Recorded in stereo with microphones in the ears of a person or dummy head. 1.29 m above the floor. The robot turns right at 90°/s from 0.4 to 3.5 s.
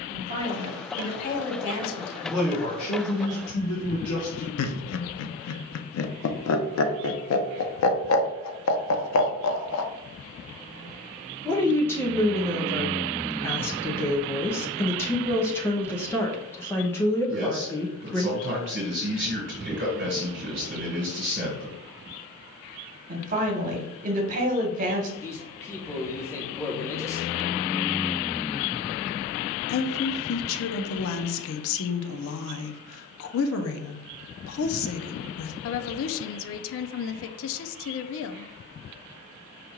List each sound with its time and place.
0.1 s a woman speaking: 30° right, 1.2 m; by 2.1 s 125° left, 1.2 m
2.2 s a man speaking: 5° right, 1.2 m; by 4.5 s 110° left, 1.2 m
4.6 s laughter: 80° left, 0.6 m
11.4 s a woman speaking: 10° left (ahead or behind), 0.5 m
17.3 s a man speaking: 60° right (ahead or behind), 1.3 m
23.1 s a woman speaking: 35° right (ahead or behind), 1.0 m
25.2 s a man speaking: 5° left (ahead or behind), 0.8 m
29.7 s a woman speaking: 70° left (ahead or behind), 0.6 m
35.6 s a woman speaking: 65° left (ahead or behind), 0.5 m